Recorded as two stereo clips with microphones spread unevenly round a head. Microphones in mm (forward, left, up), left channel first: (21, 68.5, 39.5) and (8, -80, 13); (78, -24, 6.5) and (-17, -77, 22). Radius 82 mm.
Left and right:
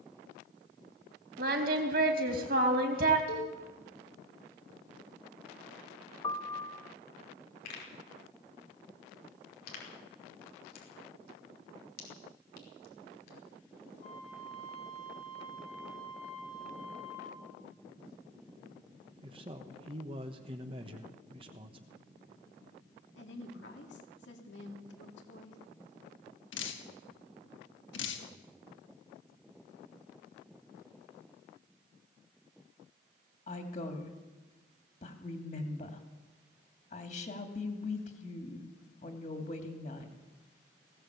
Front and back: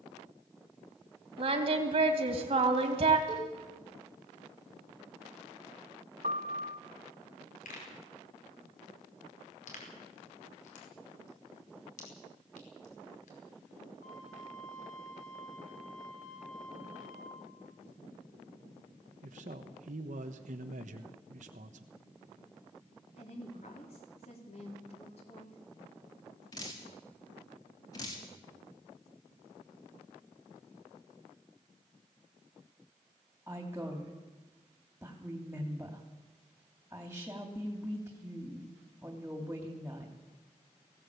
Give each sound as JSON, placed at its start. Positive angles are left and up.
{"t": 1.4, "sound": "singing", "azimuth_deg": -135, "distance_m": 2.5}
{"t": 3.3, "sound": "a cowbell", "azimuth_deg": 95, "distance_m": 5.5}
{"t": 6.2, "sound": "a piano", "azimuth_deg": 155, "distance_m": 1.0}
{"t": 7.7, "sound": "a pop", "azimuth_deg": 60, "distance_m": 5.0}
{"t": 14.0, "sound": "a flute", "azimuth_deg": 40, "distance_m": 5.0}
{"t": 19.2, "sound": "a man speaking", "azimuth_deg": -155, "distance_m": 1.2}
{"t": 23.2, "sound": "a woman speaking", "azimuth_deg": 80, "distance_m": 3.5}
{"t": 26.5, "sound": "dripping", "azimuth_deg": 100, "distance_m": 2.5}
{"t": 33.5, "sound": "a woman speaking", "azimuth_deg": 130, "distance_m": 2.5}